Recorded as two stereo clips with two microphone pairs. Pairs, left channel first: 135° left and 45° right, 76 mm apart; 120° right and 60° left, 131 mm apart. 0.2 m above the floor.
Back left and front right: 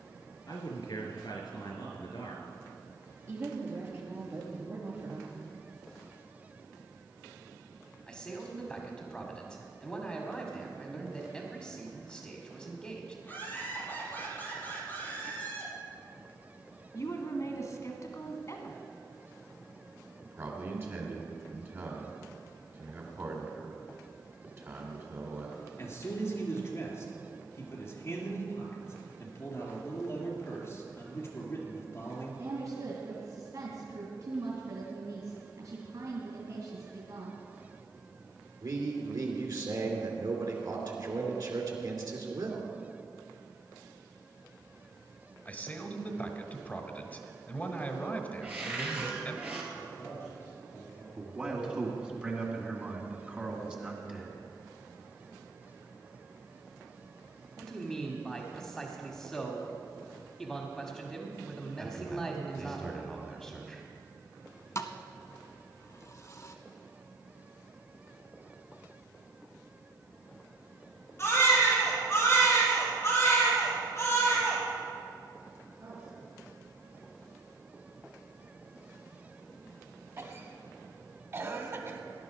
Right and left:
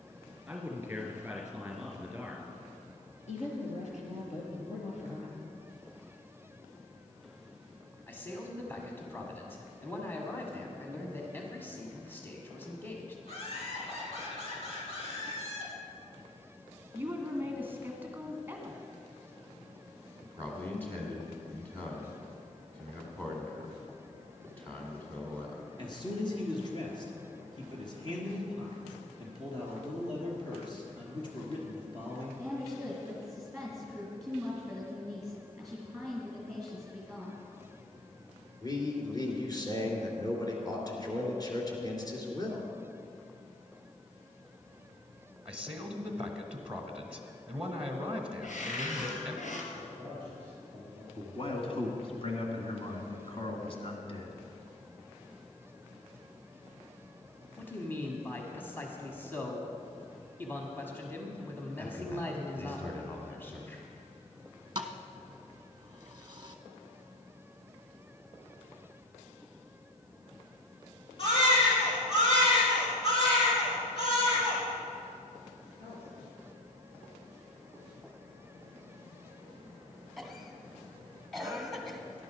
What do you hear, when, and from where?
0.5 s a man speaking: 135° left, 3 m
3.3 s a woman speaking: 95° right, 4 m
8.1 s a man speaking: 165° right, 1.6 m
13.2 s laughter: 160° right, 6 m
16.9 s a woman speaking: 125° left, 1.6 m
20.2 s a man speaking: 55° right, 1.6 m
25.8 s a man speaking: 170° right, 3.5 m
32.4 s a woman speaking: 30° right, 2 m
38.6 s a man speaking: 65° right, 3 m
45.5 s a man speaking: 125° left, 1.2 m
48.4 s a cupboard door: 115° right, 2.5 m
49.7 s a man speaking: 170° right, 4 m
51.1 s a man speaking: 115° right, 2 m
57.6 s a man speaking: 150° right, 1.3 m
61.8 s a man speaking: 150° right, 1.4 m
64.8 s a thud: 105° left, 0.9 m
71.2 s a baby crying: 170° right, 3.5 m
75.8 s a man speaking: 95° right, 3.5 m
80.2 s a cough: 30° right, 1.8 m